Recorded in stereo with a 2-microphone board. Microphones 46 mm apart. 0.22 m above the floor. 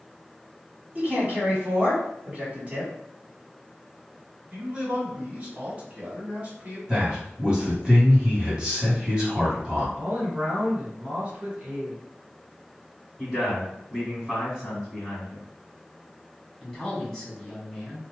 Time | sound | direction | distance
0.9 | a man speaking | 35° right (ahead or behind) | 1.9 m
4.5 | a man speaking | 30° right (ahead or behind) | 1.9 m
6.9 | a man speaking | 20° right (ahead or behind) | 1.6 m
10.0 | a man speaking | 35° right (ahead or behind) | 1.9 m
13.2 | a man speaking | 10° right (ahead or behind) | 1.8 m
16.6 | a man speaking | 5° left (ahead or behind) | 1.9 m